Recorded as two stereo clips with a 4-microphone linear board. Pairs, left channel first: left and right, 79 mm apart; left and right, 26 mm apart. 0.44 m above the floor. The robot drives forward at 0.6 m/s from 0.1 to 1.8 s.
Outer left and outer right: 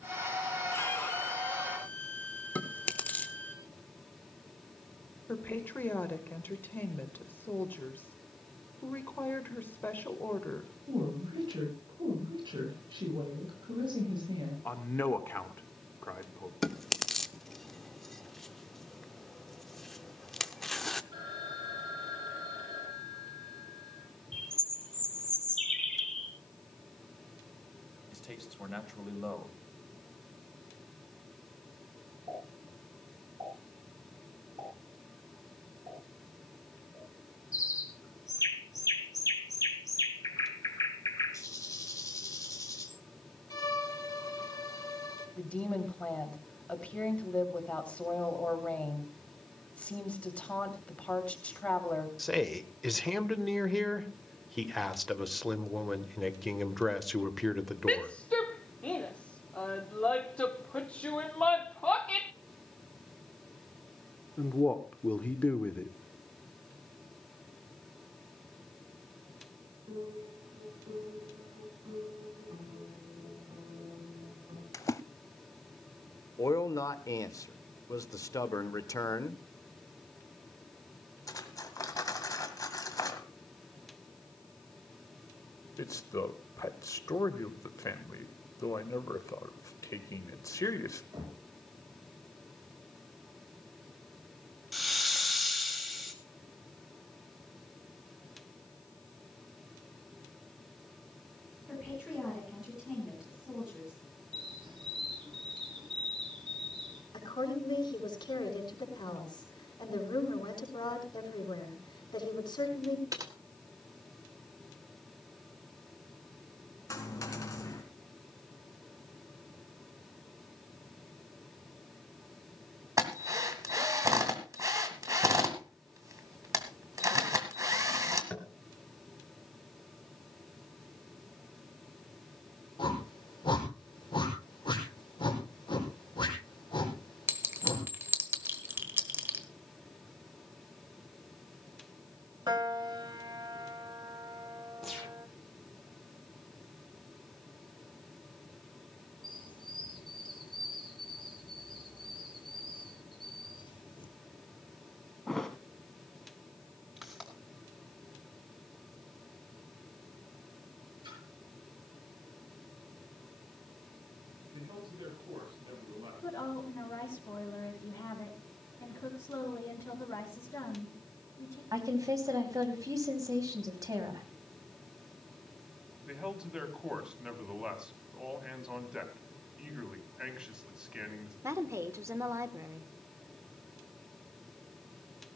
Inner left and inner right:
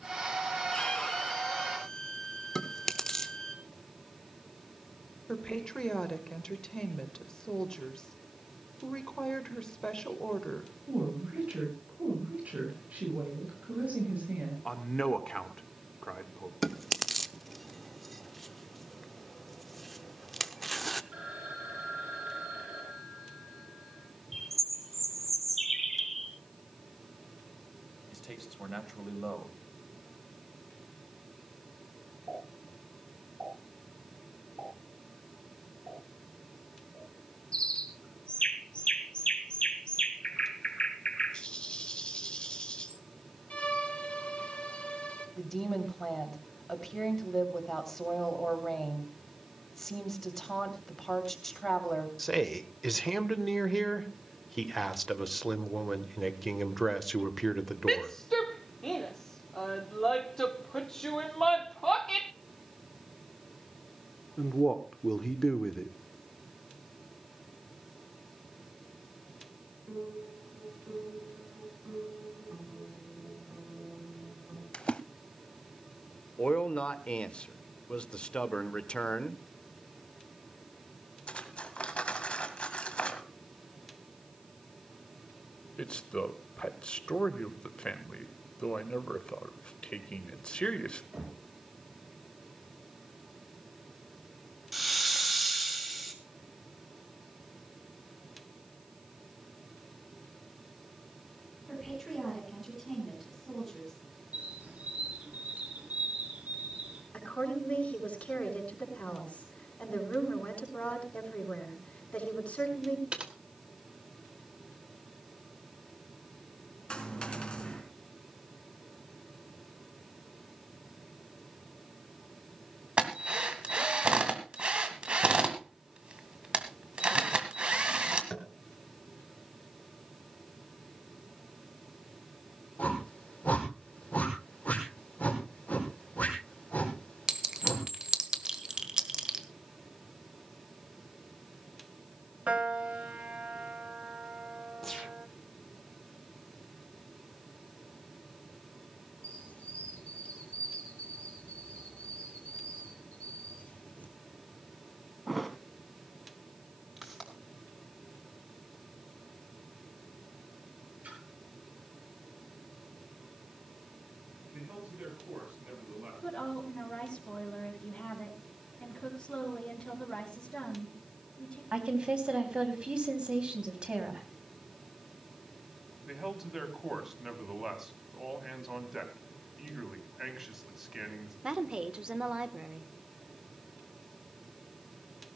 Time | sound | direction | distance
0.7 | a violin | 30° left (ahead or behind) | 1.4 m
2.5 | chewing | 20° left (ahead or behind) | 1.2 m
5.3 | a woman speaking | 25° left (ahead or behind) | 1.4 m
10.9 | a woman speaking | 75° right (ahead or behind) | 8 m
14.7 | a man speaking | 30° left (ahead or behind) | 1.3 m
16.6 | chewing | 5° left (ahead or behind) | 0.7 m
21.1 | a phone ringing | 75° right (ahead or behind) | 5.5 m
24.3 | a bird | 10° left (ahead or behind) | 3 m
28.1 | a man speaking | centre (ahead or behind) | 2.5 m
32.3 | a pop | 65° right (ahead or behind) | 6.5 m
37.5 | a bird | 45° left (ahead or behind) | 1.9 m
43.5 | a violin | 50° left (ahead or behind) | 1.8 m
45.4 | a woman speaking | 15° left (ahead or behind) | 2.5 m
52.2 | a man speaking | centre (ahead or behind) | 1.2 m
57.9 | a woman speaking | 15° left (ahead or behind) | 0.7 m
64.4 | a man speaking | 20° left (ahead or behind) | 0.9 m
69.9 | a piano | 70° right (ahead or behind) | 8 m
74.7 | a splash | 40° left (ahead or behind) | 0.5 m
76.4 | a man speaking | 45° left (ahead or behind) | 1.1 m
81.3 | cutlery clinking | 45° left (ahead or behind) | 1.9 m
85.8 | a man speaking | 45° left (ahead or behind) | 1.4 m
91.1 | knocking | 65° right (ahead or behind) | 7.5 m
94.7 | a hiss | centre (ahead or behind) | 2.5 m
101.7 | a woman speaking | 10° right (ahead or behind) | 9 m
104.3 | a squeak | 80° right | 3 m
107.1 | a woman speaking | 65° left (ahead or behind) | 5.5 m
113.1 | typing on a keyboard | 45° right (ahead or behind) | 1.9 m
116.9 | a dropped coin | 45° left (ahead or behind) | 2 m
123.0 | a drill | 45° right (ahead or behind) | 1.9 m
128.3 | tapping | 15° left (ahead or behind) | 1.4 m
132.8 | a whoosh | 90° left | 4.5 m
137.3 | a clink | 25° right (ahead or behind) | 1.3 m
142.5 | a piano | 60° right (ahead or behind) | 1.3 m
144.8 | a gunshot | centre (ahead or behind) | 6.5 m
149.2 | a squeak | 85° left | 2.5 m
155.3 | a thud | 5° left (ahead or behind) | 1.5 m
157.0 | a pop | 5° right (ahead or behind) | 4.5 m
161.0 | a splash | 70° right (ahead or behind) | 8 m
164.5 | a man speaking | 75° right (ahead or behind) | 9 m
166.2 | a woman speaking | 35° left (ahead or behind) | 4 m
171.7 | a woman speaking | 45° right (ahead or behind) | 3 m
176.1 | a man speaking | 10° right (ahead or behind) | 3 m
181.4 | a woman speaking | 35° right (ahead or behind) | 1.1 m